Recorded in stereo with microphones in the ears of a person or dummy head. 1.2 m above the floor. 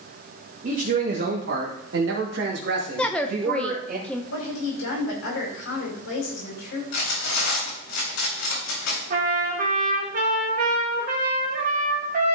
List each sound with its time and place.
0.6 s a man speaking: 35° right (ahead or behind), 1.6 m; by 4.0 s 55° right (ahead or behind), 2.5 m
3.0 s a woman speaking: 5° left (ahead or behind), 0.7 m
4.3 s a woman speaking: 70° left (ahead or behind), 4 m
6.9 s cutlery clinking: 65° left (ahead or behind), 3.5 m
9.1 s a trumpet: 40° right (ahead or behind), 2 m